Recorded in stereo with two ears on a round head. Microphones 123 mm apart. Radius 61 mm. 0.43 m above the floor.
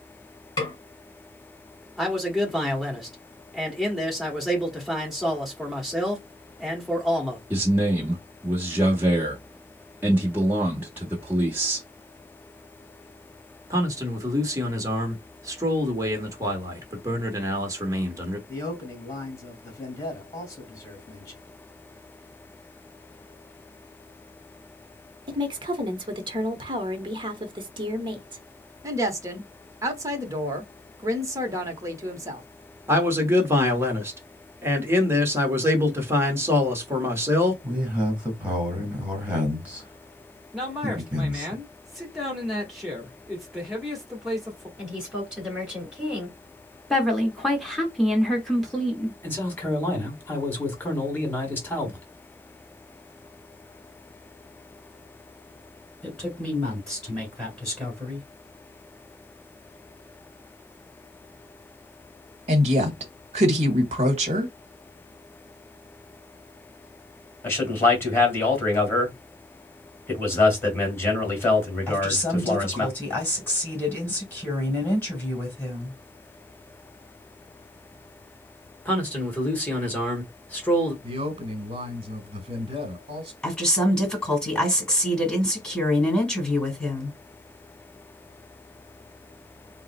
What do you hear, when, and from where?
0.6 s a snare drum: 25° left (ahead or behind), 2 m
2.0 s a man speaking: centre (ahead or behind), 1.5 m
7.5 s a man speaking: 15° right (ahead or behind), 1.2 m
13.7 s a man speaking: 25° right (ahead or behind), 1.1 m
18.5 s a man speaking: 25° left (ahead or behind), 2 m
25.3 s a woman speaking: 35° right (ahead or behind), 0.9 m
28.8 s a woman speaking: 25° right (ahead or behind), 0.9 m
32.9 s a man speaking: 20° right (ahead or behind), 1.0 m
37.6 s a man speaking: 10° right (ahead or behind), 2.0 m
40.5 s a man speaking: centre (ahead or behind), 1.6 m
44.8 s a woman speaking: 5° right (ahead or behind), 2.5 m
46.9 s a woman speaking: centre (ahead or behind), 0.8 m
49.2 s a man speaking: 15° left (ahead or behind), 1.4 m
56.0 s a man speaking: 5° left (ahead or behind), 2.5 m
62.5 s a woman speaking: 50° right (ahead or behind), 1.1 m
67.4 s a man speaking: 15° left (ahead or behind), 2 m
71.9 s a woman speaking: 15° left (ahead or behind), 2.5 m
78.8 s a man speaking: 15° left (ahead or behind), 1.1 m
81.0 s a man speaking: 40° right (ahead or behind), 1.7 m
83.4 s a woman speaking: 5° left (ahead or behind), 1.8 m